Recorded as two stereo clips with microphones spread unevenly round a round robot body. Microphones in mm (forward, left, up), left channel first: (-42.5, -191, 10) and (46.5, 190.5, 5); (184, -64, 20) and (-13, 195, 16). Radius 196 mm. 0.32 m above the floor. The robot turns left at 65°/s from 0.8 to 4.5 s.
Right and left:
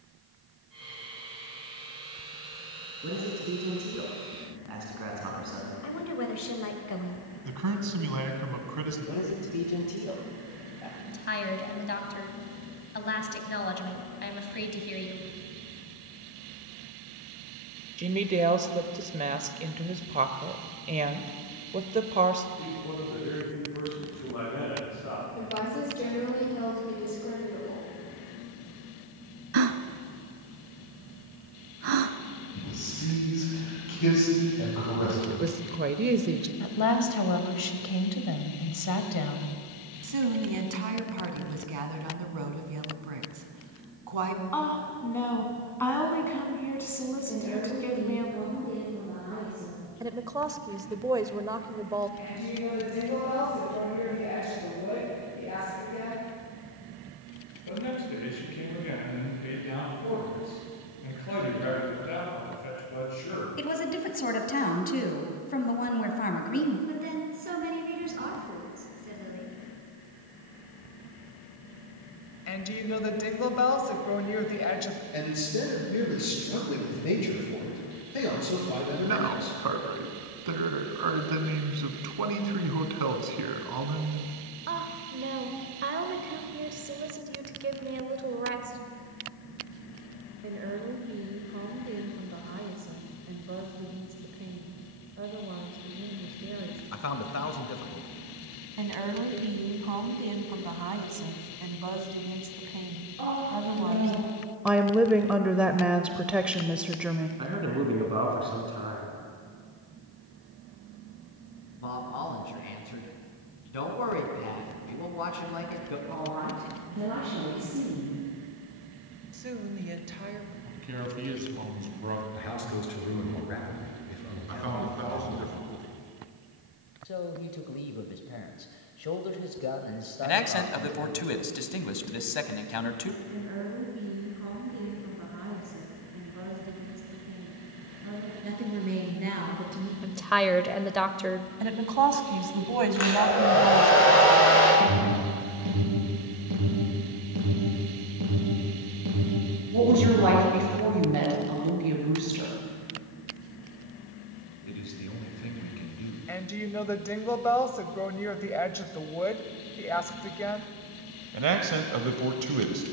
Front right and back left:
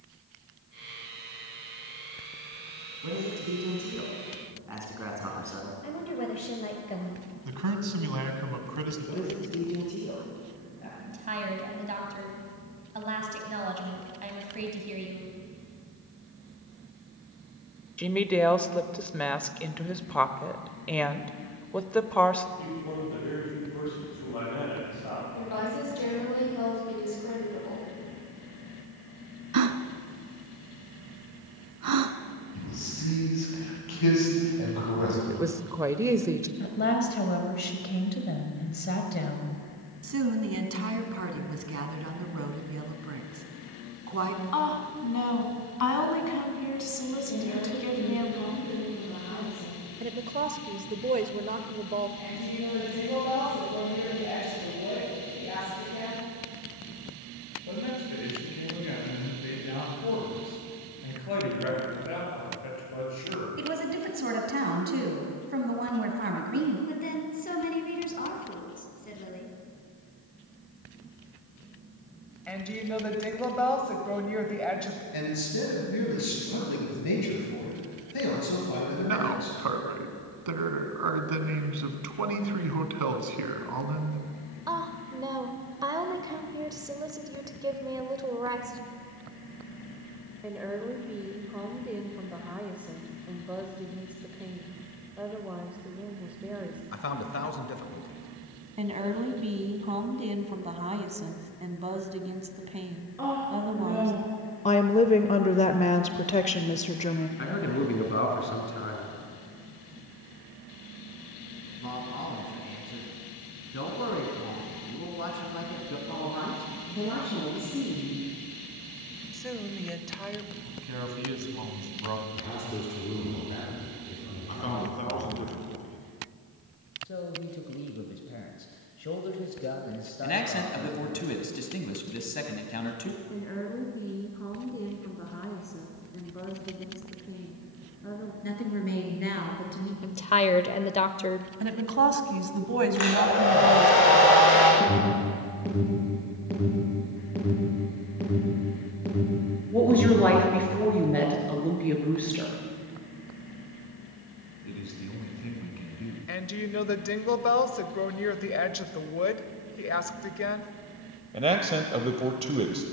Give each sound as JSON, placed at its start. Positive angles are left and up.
{"t": 3.0, "sound": "a man speaking", "azimuth_deg": 140, "distance_m": 4.5}
{"t": 5.8, "sound": "a woman speaking", "azimuth_deg": -115, "distance_m": 1.7}
{"t": 7.5, "sound": "a man speaking", "azimuth_deg": 115, "distance_m": 3.0}
{"t": 9.1, "sound": "a man speaking", "azimuth_deg": -120, "distance_m": 5.0}
{"t": 11.0, "sound": "a woman speaking", "azimuth_deg": -165, "distance_m": 2.5}
{"t": 18.0, "sound": "a woman speaking", "azimuth_deg": 30, "distance_m": 1.2}
{"t": 22.6, "sound": "a man speaking", "azimuth_deg": -50, "distance_m": 10.0}
{"t": 25.4, "sound": "a woman speaking", "azimuth_deg": -35, "distance_m": 9.5}
{"t": 29.5, "sound": "a gasp", "azimuth_deg": 105, "distance_m": 1.4}
{"t": 32.5, "sound": "a man speaking", "azimuth_deg": -60, "distance_m": 10.0}
{"t": 35.3, "sound": "a woman speaking", "azimuth_deg": 60, "distance_m": 1.2}
{"t": 36.6, "sound": "a woman speaking", "azimuth_deg": -105, "distance_m": 2.0}
{"t": 40.0, "sound": "a woman speaking", "azimuth_deg": 85, "distance_m": 3.0}
{"t": 44.5, "sound": "a woman speaking", "azimuth_deg": -20, "distance_m": 3.5}
{"t": 47.3, "sound": "a woman speaking", "azimuth_deg": -20, "distance_m": 6.0}
{"t": 50.0, "sound": "a woman speaking", "azimuth_deg": 145, "distance_m": 1.0}
{"t": 52.2, "sound": "a woman speaking", "azimuth_deg": -55, "distance_m": 6.5}
{"t": 57.7, "sound": "a man speaking", "azimuth_deg": -60, "distance_m": 7.5}
{"t": 63.6, "sound": "a woman speaking", "azimuth_deg": -170, "distance_m": 2.5}
{"t": 66.9, "sound": "a woman speaking", "azimuth_deg": 10, "distance_m": 4.0}
{"t": 72.5, "sound": "a woman speaking", "azimuth_deg": -140, "distance_m": 2.0}
{"t": 75.1, "sound": "a man speaking", "azimuth_deg": -85, "distance_m": 7.5}
{"t": 79.0, "sound": "a man speaking", "azimuth_deg": 110, "distance_m": 2.5}
{"t": 84.7, "sound": "a woman speaking", "azimuth_deg": 65, "distance_m": 1.6}
{"t": 90.4, "sound": "a woman speaking", "azimuth_deg": 45, "distance_m": 1.7}
{"t": 96.9, "sound": "a man speaking", "azimuth_deg": -75, "distance_m": 1.5}
{"t": 98.8, "sound": "a woman speaking", "azimuth_deg": 60, "distance_m": 2.5}
{"t": 103.2, "sound": "a woman speaking", "azimuth_deg": 45, "distance_m": 5.0}
{"t": 104.7, "sound": "a woman speaking", "azimuth_deg": -5, "distance_m": 1.0}
{"t": 107.4, "sound": "a man speaking", "azimuth_deg": 0, "distance_m": 3.0}
{"t": 111.8, "sound": "a man speaking", "azimuth_deg": -110, "distance_m": 2.5}
{"t": 116.1, "sound": "a woman speaking", "azimuth_deg": 20, "distance_m": 8.0}
{"t": 119.3, "sound": "a woman speaking", "azimuth_deg": 35, "distance_m": 1.7}
{"t": 120.7, "sound": "a man speaking", "azimuth_deg": 145, "distance_m": 2.5}
{"t": 122.3, "sound": "a man speaking", "azimuth_deg": -125, "distance_m": 5.5}
{"t": 124.5, "sound": "a man speaking", "azimuth_deg": 15, "distance_m": 5.0}
{"t": 127.0, "sound": "a man speaking", "azimuth_deg": -100, "distance_m": 1.3}
{"t": 130.2, "sound": "a man speaking", "azimuth_deg": -120, "distance_m": 1.7}
{"t": 133.3, "sound": "a woman speaking", "azimuth_deg": 30, "distance_m": 3.5}
{"t": 138.4, "sound": "a woman speaking", "azimuth_deg": 5, "distance_m": 4.5}
{"t": 140.0, "sound": "a woman speaking", "azimuth_deg": -15, "distance_m": 0.9}
{"t": 141.6, "sound": "a woman speaking", "azimuth_deg": 90, "distance_m": 2.5}
{"t": 143.0, "sound": "a hair dryer", "azimuth_deg": -45, "distance_m": 6.5}
{"t": 144.8, "sound": "an alarm", "azimuth_deg": 30, "distance_m": 6.0}
{"t": 149.7, "sound": "a woman speaking", "azimuth_deg": 30, "distance_m": 6.0}
{"t": 154.6, "sound": "a man speaking", "azimuth_deg": -95, "distance_m": 3.5}
{"t": 156.3, "sound": "a woman speaking", "azimuth_deg": -20, "distance_m": 1.2}
{"t": 161.3, "sound": "a man speaking", "azimuth_deg": 60, "distance_m": 1.3}